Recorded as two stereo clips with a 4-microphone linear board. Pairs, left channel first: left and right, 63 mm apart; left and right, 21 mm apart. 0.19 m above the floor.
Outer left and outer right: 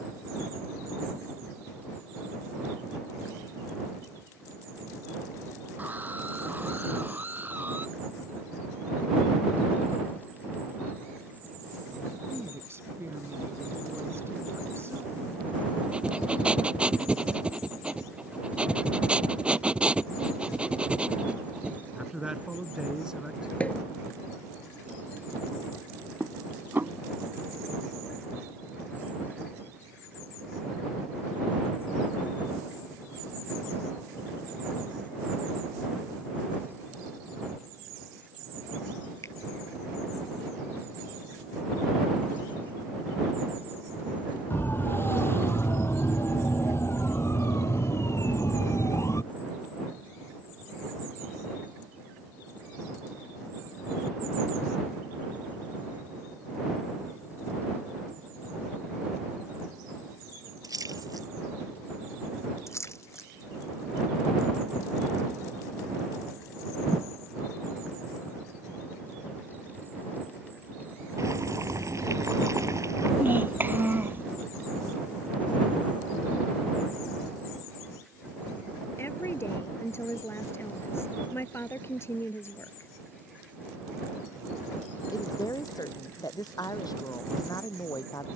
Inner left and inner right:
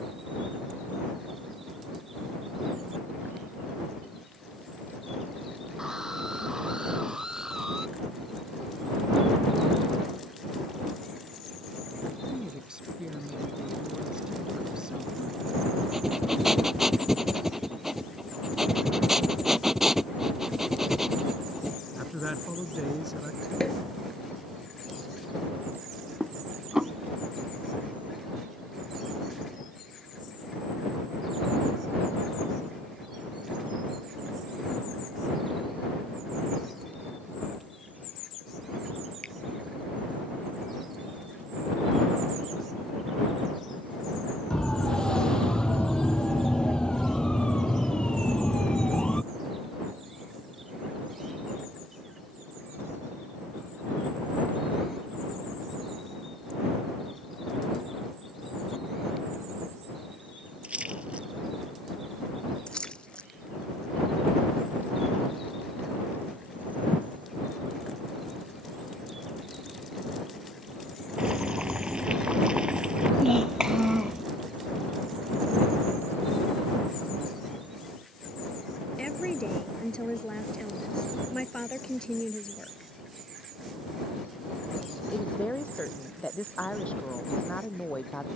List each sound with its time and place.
5.8 s a scream: 25° right (ahead or behind); by 7.9 s 30° right (ahead or behind)
12.3 s a woman speaking: 40° right (ahead or behind)
15.8 s breathing: 15° right (ahead or behind)
22.0 s a man speaking: 10° right (ahead or behind)
23.6 s a pop: 20° left (ahead or behind)
26.2 s dishes clattering: 35° right (ahead or behind)
39.2 s a finger snap: 50° left (ahead or behind)
44.5 s a siren: 35° left (ahead or behind); by 49.2 s 50° left (ahead or behind)
60.6 s a splash: 70° right (ahead or behind)
62.7 s a splash: 45° left (ahead or behind)
66.9 s a thud: 5° left (ahead or behind)
71.2 s boiling: 55° right (ahead or behind)
73.2 s a child speaking: 30° right (ahead or behind)
79.0 s a woman speaking: 40° left (ahead or behind)
85.1 s a woman speaking: 75° left (ahead or behind)